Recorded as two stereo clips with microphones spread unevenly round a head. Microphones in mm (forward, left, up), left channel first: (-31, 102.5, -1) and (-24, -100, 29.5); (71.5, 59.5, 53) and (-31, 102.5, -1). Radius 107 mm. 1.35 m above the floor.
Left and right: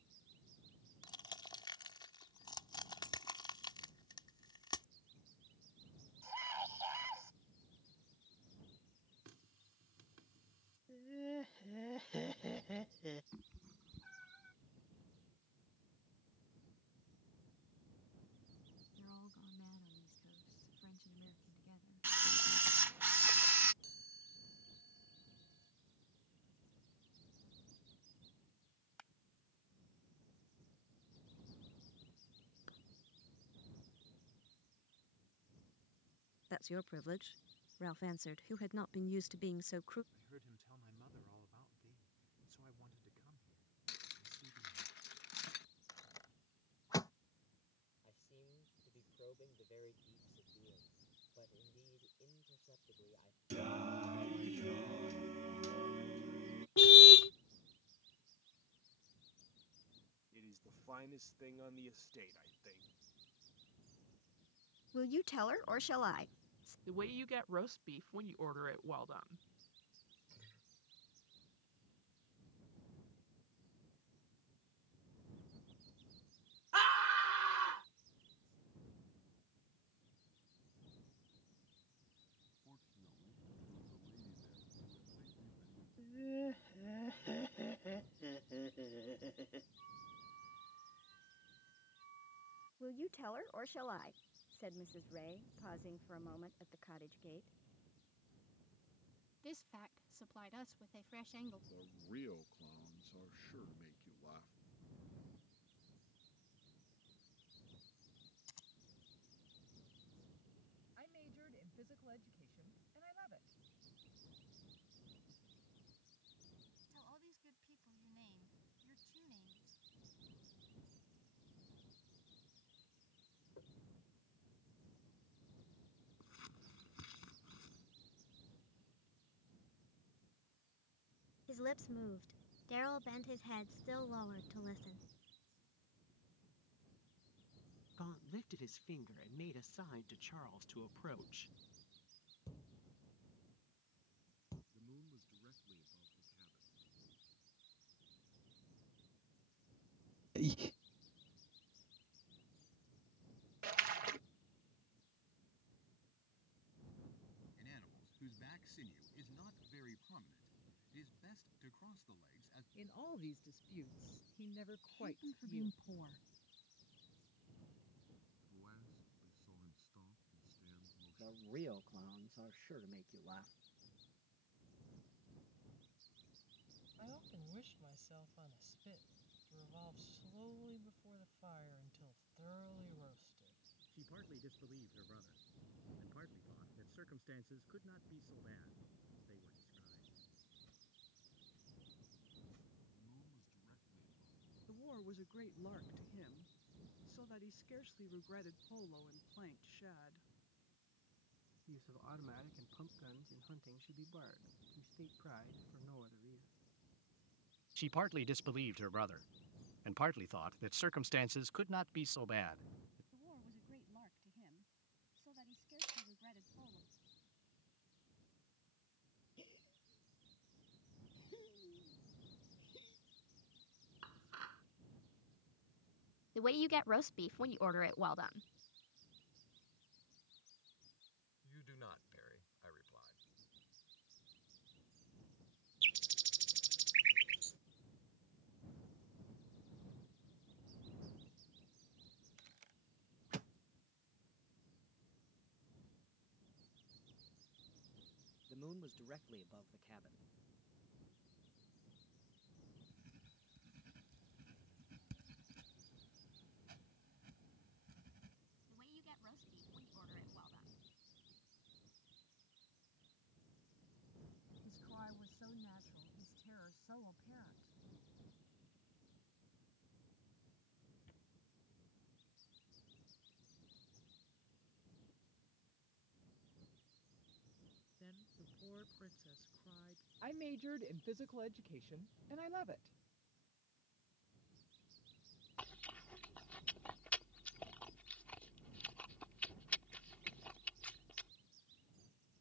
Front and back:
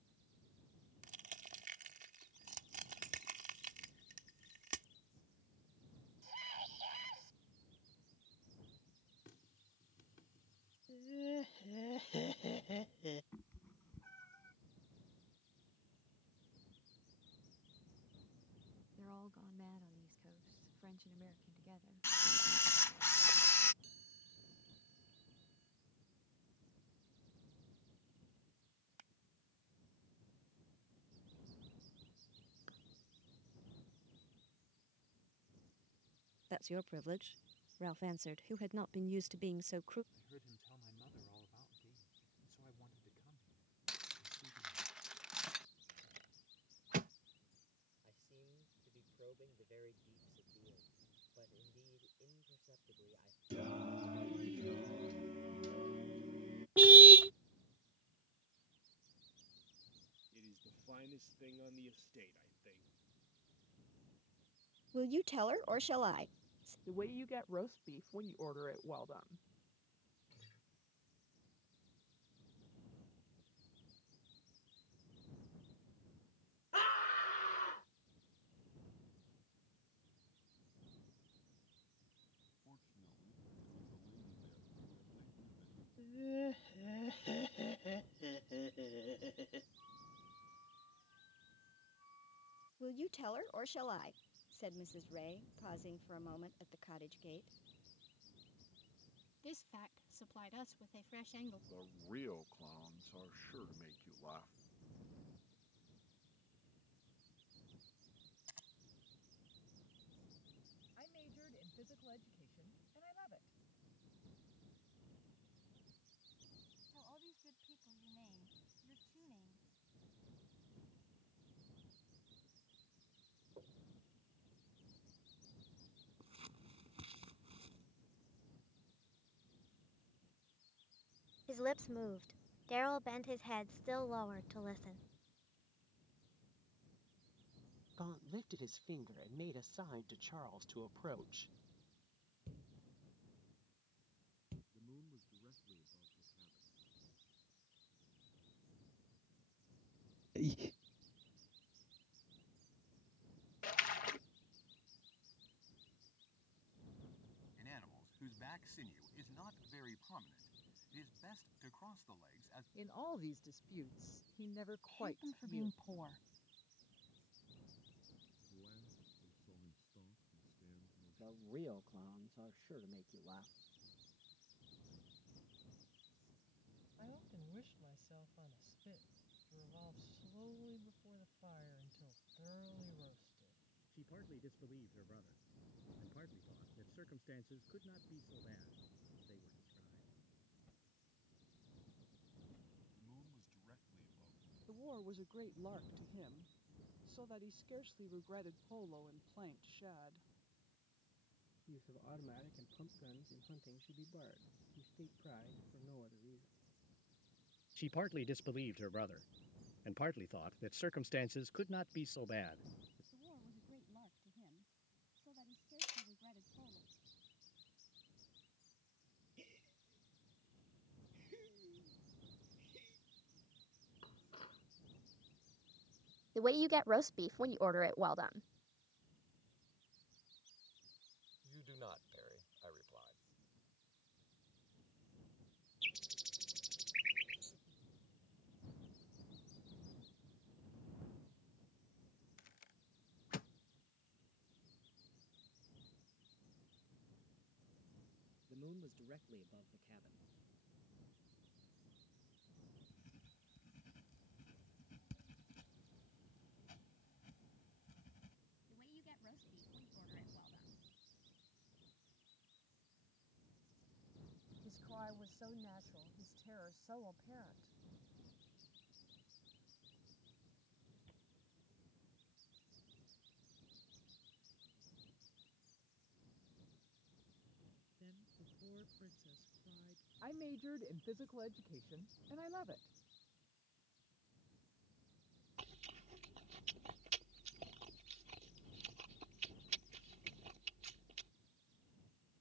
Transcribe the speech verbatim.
They're all gone mad on these coasts, French and American together. That's your privilege, Ralph answered, who had not been used to being so cruel. I heard him tell my mother all about Gage, and so I wanted to come here and see him. I seemed to be probing the very deeps of being, but indeed, imperceptibly, I... It is the finest thing on the estate, I think. Will you tell her, or shall I? The way you get roast beef when you order it well done. Will you tell her, or shall I? Said Missus Ray, pausing for a moment at the cottage gate. This fact supplied us with a fresh angle. The real clowns are sure to make you laugh. I majored in physical education, and I love it. Tell all these good people your name, your two names. His lips moved. Daryl bent his head still lower to listen. Gaunt lifted his finger and made a sign to Charles to approach. The moon was directly above the cabin. In animals whose back sinew is not very prominent, it is best to cross the legs as... In all these disputes, he never quite... Hate them for being poor. The real clowns are sure to make you laugh. I often wished myself on a spit to revolve slowly before the fire until thoroughly roasted. She partly disbelieved her brother, and partly thought that circumstances could not be so bad as they were described. The moon was directly above. The war was a great lark to him, so that he scarcely regretted polo and planked shad. The use of automatic and pump guns in hunting should be barred, to state pride for no other reason. She partly disbelieved her brother, and partly thought that circumstances could not be so bad. The war was a great lark to him, so that he scarcely regretted polo. The way you get roast beef when you order it well done. You do not, Perry, I replied. The moon was directly above the cabin. The way you get roast beef when you order it well done. His cry was so natural, his terror so apparent. Then the poor princess cried, I majored in physical education, and I love it.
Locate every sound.
1.0 s crushing: 165° left
6.2 s a scream: 165° right
9.2 s a running tap: 55° right
10.9 s laughter: 5° left
13.3 s a cat meowing: 5° right
19.0 s a woman speaking: 85° left
22.0 s a camera shutter: 20° right
23.8 s a chime: 160° right
29.0 s crushing: straight behind
32.7 s a clap: 150° left
36.5 s a woman speaking: 130° left
40.1 s a man speaking: 50° right
43.9 s cutlery clinking: 50° left
45.9 s a rattle: 170° left
48.0 s a man speaking: 155° left
53.5 s singing: 145° right
56.8 s a car horn: 75° left
60.3 s a man speaking: 160° right
64.9 s a woman speaking: 110° left
66.9 s a woman speaking: 100° right
70.3 s a guitar: 5° right
76.7 s a scream: 80° right
82.7 s a man speaking: 10° left
86.0 s laughter: 10° left
89.8 s a flute: 125° right
92.8 s a woman speaking: 10° left
99.4 s a woman speaking: 5° left
101.7 s a man speaking: 45° left
108.5 s scissors: 80° left
111.0 s a woman speaking: 40° right
116.9 s a woman speaking: 110° right
123.6 s knocking: 125° left
126.2 s scissors: 120° left
131.5 s a woman speaking: 65° left
138.0 s a woman speaking: 105° left
142.5 s a thud: 170° left
144.7 s a man speaking: 125° right
150.3 s breathing: 135° right
153.6 s a splash: 35° right
157.6 s a man speaking: 45° left
162.8 s a woman speaking: 45° left
164.9 s a woman speaking: 50° left
168.4 s a man speaking: 75° right
171.2 s a man speaking: 135° right
177.0 s a woman speaking: 145° right
183.9 s a man speaking: 50° right
190.7 s a whoosh: 105° right
192.9 s a man speaking: 70° left
194.7 s a woman speaking: 115° left
201.7 s a man speaking: 80° right
207.8 s a man speaking: 75° right
213.1 s a woman speaking: 140° right
215.8 s a camera shutter: 20° right
219.4 s a gasp: 160° left
224.0 s dishes clattering: 85° right
226.3 s a woman speaking: 95° left
231.4 s a man speaking: 110° left
235.8 s a bird: 120° right
242.4 s a rattle: 30° right
248.5 s a man speaking: 170° right
252.9 s writing: 40° right
258.7 s a woman speaking: 60° right
264.6 s a woman speaking: 100° left
271.1 s footsteps: 140° left; by 274.5 s 145° left
278.0 s a woman speaking: straight behind
280.2 s a woman speaking: 145° right
285.6 s chewing: 175° right